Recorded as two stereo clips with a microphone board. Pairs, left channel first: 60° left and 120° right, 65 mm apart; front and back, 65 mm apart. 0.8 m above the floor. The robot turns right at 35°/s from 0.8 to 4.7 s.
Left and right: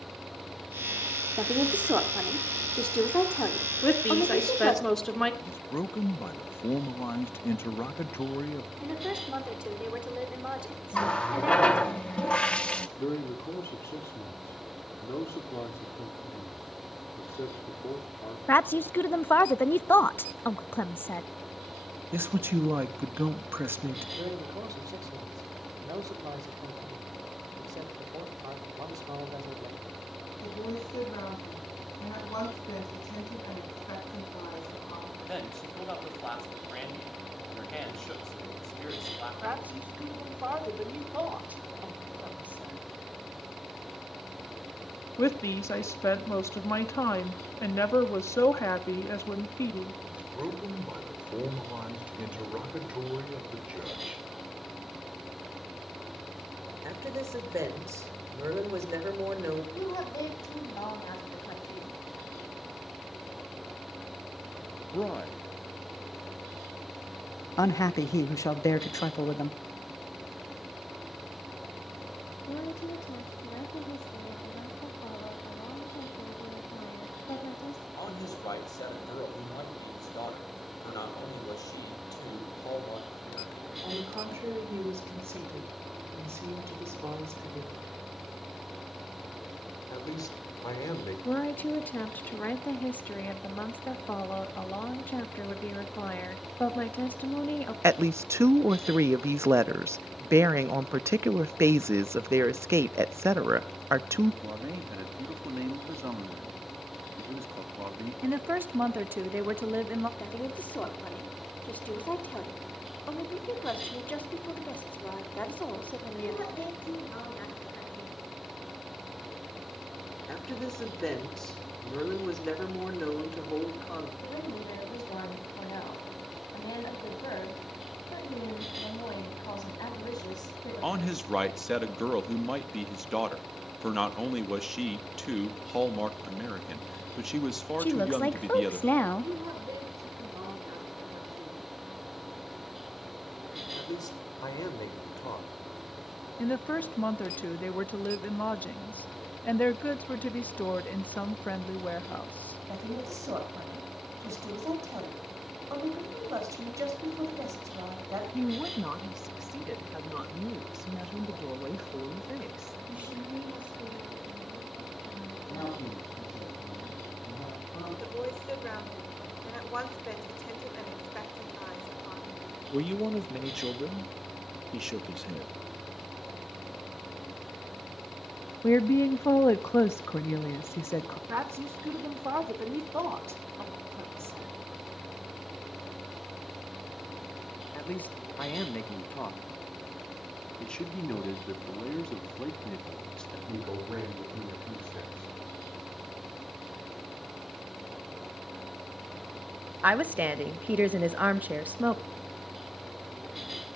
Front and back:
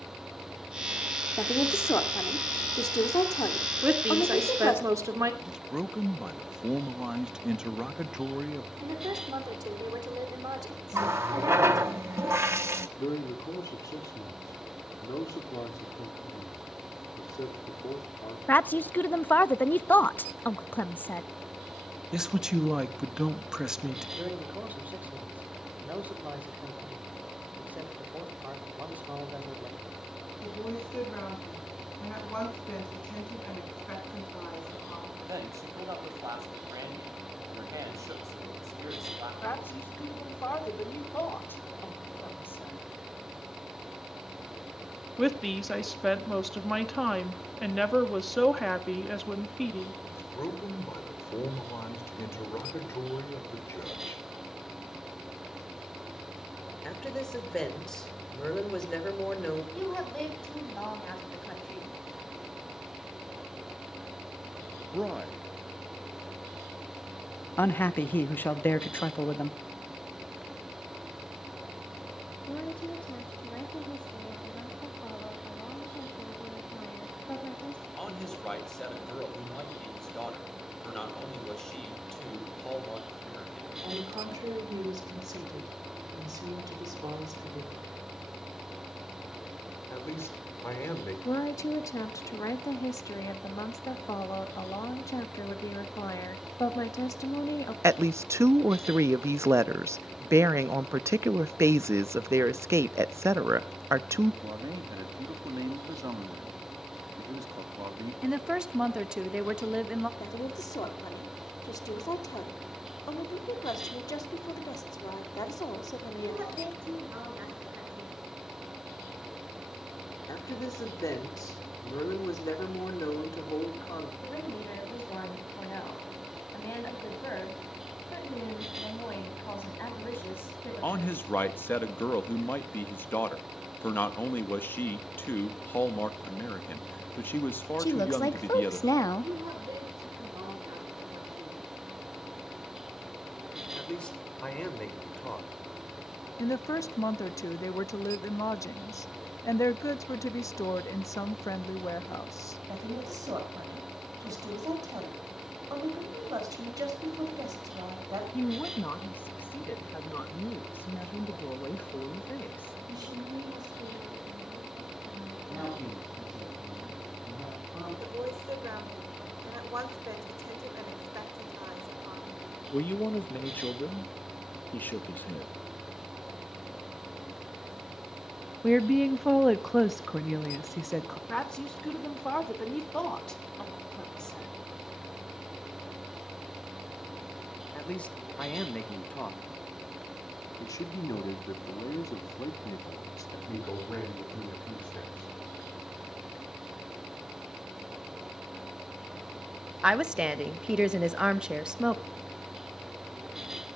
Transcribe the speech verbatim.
Stepping into shortcoming, just do as I tell you. With these, I spent most of my... was broken by the formalized interrogatory of... In the first month or two, they were to live in lodgings. And then... During the course of six months, no supplies had come in, except the fourth part... Perhaps you scooted them farther than you thought, Uncle Clem said. Guess what you like, but don't press me to... During the course of six months, no supplies had come in, except the fourth part of one small desert lake. The boys stood round him, and at once bent attentive and expectant eyes upon him. Then she pulled out her flask of brandy, and her hand shook so that the spirits flapped. Perhaps you scooted them farther than you thought, Uncle Clem said. With these, I spent most of my time, and never was so happy as when feeding. Broken by the formalized interrogatory of the judge. After this event, Merlin was never more known. You have lived too long out of the country. Bride. Unhappy he who shall dare to trifle with them. Glory to the tenth, the life of his day, and life that followed, a long tranquility and autonomy. But my test... On his right sat a girl who might be his daughter, for not only was she, too, hallmark fair. On the contrary, he was conceited, and seemed to despise pity. At least, I am making... Were I to attempt to write the history of the months that followed, a long chapter would be required. But my testimony of... At least two or three of these letters, bearing on particular phases of their escape, et cetera, are too... Poiret had a beautiful name of his own then. He was called Poiret. In the first month or two, they were to live in... Stepping into shortcoming, just do as I tell you. Only leave your gloves here just before the guests arrive. That is all, said Henriette. You have lived too long out of the country. After this event, Merlin was never more known to hold converse. The ringleader was one Cornell, a man of good birth, but whom Lemoyne calls an avaricious hypocrite. On his right sat a girl who might be his daughter, for not only was she, too, hallmarked American, but she was far she too young like to be the other. Now. You have lived too long out of the country. At least I am making you talk. In the first month or two, they were to live in lodgings, and their goods were to be stored in some friendly warehouse. Stepping into shortcoming, just do as I tell you. Only bring your gloves to me just before the guests arrive. That he would not have succeeded had not news met in the doorway full in the face. The chamois must go in Now you, he said to me, you have come. The boys stood round him, and at once bent attentive and expectant eyes upon him. Were you one of many children? He shook his head. We are being followed close, Cornelius, he said. Perhaps you scooted them farther than you thought, Uncle Clem said. At least, I am making you talk. It should be noted that the layers of flake maple ice that Nico ran with me a few steps. I was standing, Peters in his armchair, smoking.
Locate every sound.
1.4 s a woman speaking: 65° right, 2 m; by 4.8 s 50° left, 2 m
3.8 s a woman speaking: 110° left, 2 m; by 5.3 s 145° left, 2 m
5.4 s a man speaking: 100° left, 0.7 m
8.8 s a woman speaking: 165° left, 2.5 m
10.9 s a running tap: 130° left, 0.9 m
13.0 s a man speaking: 20° left, 1.9 m
18.5 s a woman speaking: 35° left, 0.5 m
22.1 s a man speaking: 105° right, 0.9 m
24.1 s a man speaking: 115° right, 2.5 m
30.4 s a woman speaking: 75° left, 9.5 m
35.3 s a man speaking: 145° left, 4.5 m
39.4 s a woman speaking: 55° right, 3 m
45.2 s a woman speaking: 90° left, 1.4 m
50.0 s a man speaking: 50° right, 3 m
56.8 s a woman speaking: 85° right, 3 m
59.7 s a woman speaking: 80° left, 5.5 m
64.9 s a man speaking: 100° left, 1.0 m
67.6 s a man speaking: 50° left, 0.8 m
72.5 s a woman speaking: 70° left, 1.8 m
78.0 s a man speaking: 80° left, 3.5 m
83.8 s a woman speaking: 165° right, 2.5 m
89.9 s a man speaking: 45° left, 3 m
91.2 s a woman speaking: 5° left, 1.5 m
97.8 s a woman speaking: 150° right, 0.5 m
104.4 s a man speaking: 165° right, 1.4 m
108.2 s a woman speaking: 115° right, 1.1 m
110.2 s a woman speaking: 5° right, 2 m
116.2 s a woman speaking: 120° left, 9 m
120.3 s a woman speaking: 25° right, 2 m
124.2 s a woman speaking: 55° left, 6 m
130.8 s a man speaking: 40° right, 1.0 m
137.8 s a woman speaking: straight ahead, 1.2 m
139.2 s a woman speaking: 155° right, 9.5 m
143.7 s a man speaking: 75° left, 2.5 m
146.4 s a woman speaking: straight ahead, 0.7 m
152.7 s a woman speaking: 155° right, 5.5 m
158.3 s a woman speaking: 40° right, 0.9 m
162.9 s a woman speaking: 165° left, 9 m
165.5 s a man speaking: 105° left, 6 m
168.0 s a woman speaking: 140° left, 3 m
172.7 s a man speaking: 40° right, 0.8 m
178.6 s a woman speaking: 90° left, 0.7 m
181.3 s a woman speaking: 80° right, 1.8 m
187.7 s a man speaking: 45° left, 1.0 m
190.6 s a man speaking: 15° right, 1.4 m
193.5 s a man speaking: 70° right, 3 m
199.8 s a woman speaking: 120° right, 0.9 m